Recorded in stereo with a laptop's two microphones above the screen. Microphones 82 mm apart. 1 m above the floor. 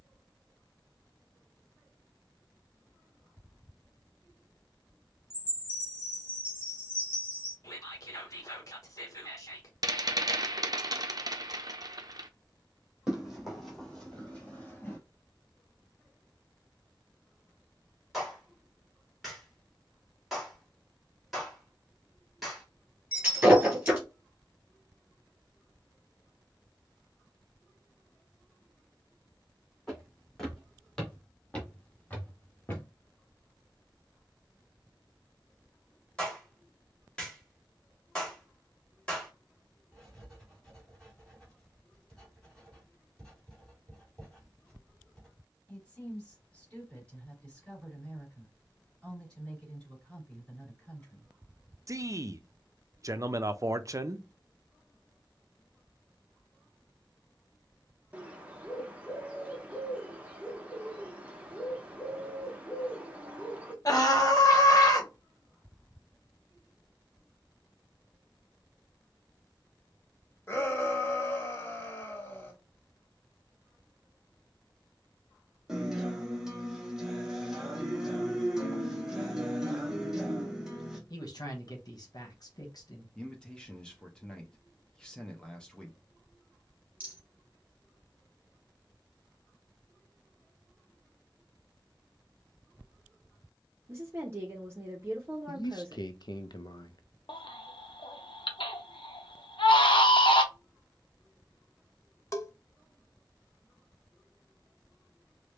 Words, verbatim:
It seems stupid to have discovered America, only to make it into a copy of another country. D. Gentlemen of fortune. Ah! He was trying to get these facts fixed and... The invitation is for tonight. You sent it last week. Missus Van Degen was neither beautiful nor imposing. Cheesecake came to mind.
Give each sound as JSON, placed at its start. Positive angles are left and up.
{"t": 5.3, "sound": "a chime", "side_deg": 25, "distance_m": 2.0}
{"t": 7.6, "sound": "whispering", "side_deg": 40, "distance_m": 1.1}
{"t": 9.8, "sound": "a rattle", "side_deg": -50, "distance_m": 0.6}
{"t": 13.1, "sound": "running footsteps", "side_deg": -10, "distance_m": 2.0}
{"t": 18.1, "sound": "a clap", "side_deg": 0, "distance_m": 2.0}
{"t": 23.1, "sound": "breaking glass", "side_deg": -15, "distance_m": 2.0}
{"t": 29.9, "sound": "footsteps", "side_deg": 5, "distance_m": 2.5}
{"t": 36.2, "sound": "a clap", "side_deg": 10, "distance_m": 2.0}
{"t": 39.9, "sound": "writing", "side_deg": 10, "distance_m": 3.0}
{"t": 45.7, "sound": "a woman speaking", "side_deg": 15, "distance_m": 3.0}
{"t": 51.9, "sound": "a man speaking", "side_deg": -40, "distance_m": 0.5}
{"t": 58.1, "sound": "a bird", "side_deg": -15, "distance_m": 0.8}
{"t": 63.9, "sound": "a scream", "side_deg": 50, "distance_m": 1.2}
{"t": 70.5, "sound": "a shout", "side_deg": 30, "distance_m": 1.7}
{"t": 75.7, "sound": "a guitar", "side_deg": -5, "distance_m": 1.0}
{"t": 81.1, "sound": "a man speaking", "side_deg": 50, "distance_m": 1.2}
{"t": 83.2, "sound": "a man speaking", "side_deg": 10, "distance_m": 0.8}
{"t": 87.0, "sound": "a rattle", "side_deg": -20, "distance_m": 3.0}
{"t": 93.9, "sound": "a woman speaking", "side_deg": -30, "distance_m": 0.7}
{"t": 95.5, "sound": "a man speaking", "side_deg": 55, "distance_m": 0.6}
{"t": 97.3, "sound": "a baby crying", "side_deg": 80, "distance_m": 0.7}
{"t": 102.3, "sound": "a bell", "side_deg": 35, "distance_m": 0.6}